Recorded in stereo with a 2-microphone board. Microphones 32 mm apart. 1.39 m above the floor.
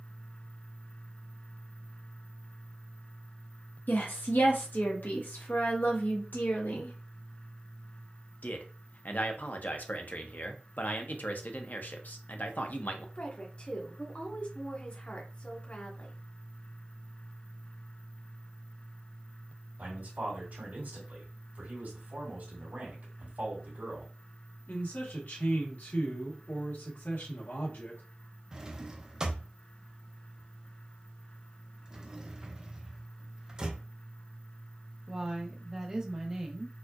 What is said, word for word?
Yes, yes, dear beast, for I love you dearly. Did, and I apologize for entering here, but I am interested in airships, and I thought you might want... Frederick, too, who always wore his heart so proudly. Lyman's father turned instantly, for he was the foremost in the rank, and followed the girl. In such a chain, too, or succession of objects. Why, that is my name.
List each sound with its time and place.
3.9 s a woman speaking: 75° left (ahead or behind), 1.0 m
8.4 s a man speaking: 60° left (ahead or behind), 0.6 m
13.2 s a woman speaking: 45° left (ahead or behind), 1.5 m
19.8 s a man speaking: 50° right (ahead or behind), 2 m
24.7 s a man speaking: 70° left (ahead or behind), 1.3 m
28.5 s a drawer: 20° right (ahead or behind), 0.5 m
35.1 s a woman speaking: 20° right (ahead or behind), 0.8 m